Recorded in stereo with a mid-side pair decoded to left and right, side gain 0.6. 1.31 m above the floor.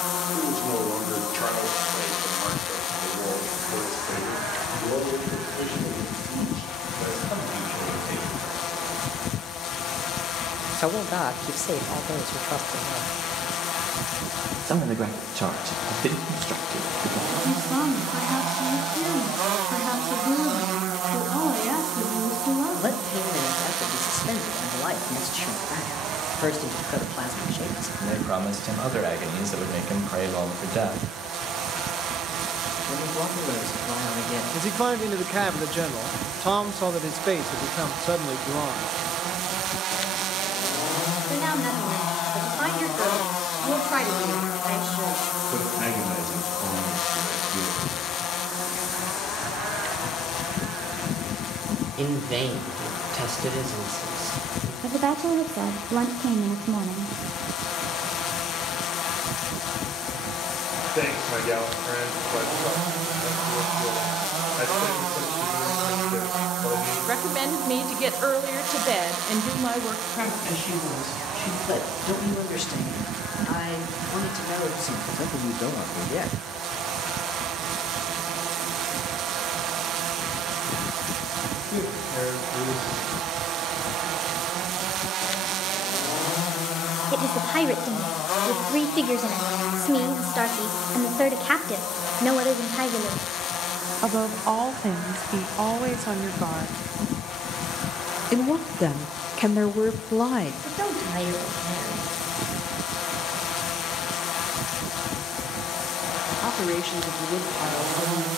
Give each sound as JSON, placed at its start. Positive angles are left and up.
{"t": 0.3, "sound": "a man speaking", "azimuth_deg": 30, "distance_m": 2.5}
{"t": 7.3, "sound": "a man speaking", "azimuth_deg": 65, "distance_m": 5.0}
{"t": 10.8, "sound": "a man speaking", "azimuth_deg": 45, "distance_m": 0.6}
{"t": 14.7, "sound": "a man speaking", "azimuth_deg": -40, "distance_m": 1.0}
{"t": 17.3, "sound": "a woman speaking", "azimuth_deg": -5, "distance_m": 2.5}
{"t": 22.8, "sound": "a man speaking", "azimuth_deg": 40, "distance_m": 1.2}
{"t": 28.0, "sound": "a man speaking", "azimuth_deg": -35, "distance_m": 1.6}
{"t": 32.9, "sound": "a man speaking", "azimuth_deg": 30, "distance_m": 2.5}
{"t": 34.5, "sound": "a man speaking", "azimuth_deg": -20, "distance_m": 0.6}
{"t": 41.3, "sound": "a woman speaking", "azimuth_deg": 5, "distance_m": 2.5}
{"t": 45.5, "sound": "a man speaking", "azimuth_deg": 20, "distance_m": 4.5}
{"t": 52.0, "sound": "a man speaking", "azimuth_deg": -25, "distance_m": 1.7}
{"t": 54.8, "sound": "a woman speaking", "azimuth_deg": -45, "distance_m": 0.7}
{"t": 61.0, "sound": "a man speaking", "azimuth_deg": 35, "distance_m": 3.0}
{"t": 67.1, "sound": "a woman speaking", "azimuth_deg": -25, "distance_m": 0.9}
{"t": 70.2, "sound": "a woman speaking", "azimuth_deg": 25, "distance_m": 5.0}
{"t": 71.7, "sound": "a man speaking", "azimuth_deg": 60, "distance_m": 1.6}
{"t": 75.2, "sound": "a man speaking", "azimuth_deg": 55, "distance_m": 0.8}
{"t": 81.7, "sound": "a man speaking", "azimuth_deg": 40, "distance_m": 2.0}
{"t": 87.1, "sound": "a woman speaking", "azimuth_deg": 10, "distance_m": 0.9}
{"t": 94.0, "sound": "a woman speaking", "azimuth_deg": -25, "distance_m": 0.6}
{"t": 98.3, "sound": "a woman speaking", "azimuth_deg": 25, "distance_m": 0.5}
{"t": 100.6, "sound": "a woman speaking", "azimuth_deg": -25, "distance_m": 1.9}
{"t": 106.4, "sound": "a woman speaking", "azimuth_deg": 40, "distance_m": 0.6}